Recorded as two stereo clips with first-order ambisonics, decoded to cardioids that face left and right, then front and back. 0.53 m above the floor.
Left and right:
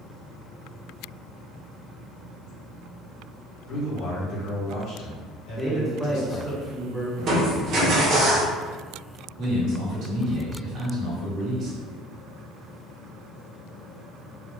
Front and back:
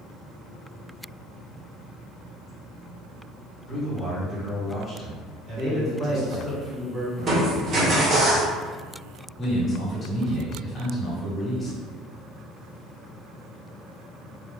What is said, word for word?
Through the water, the girl watched him. David's legs slipped from the bird. Williams offered to mediate if Antonov were released.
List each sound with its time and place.
3.7 s a man speaking: 90° left, 1.4 m
5.6 s a man speaking: 155° left, 1.0 m
7.2 s crushing: 130° right, 1.3 m
9.4 s a man speaking: 70° right, 1.8 m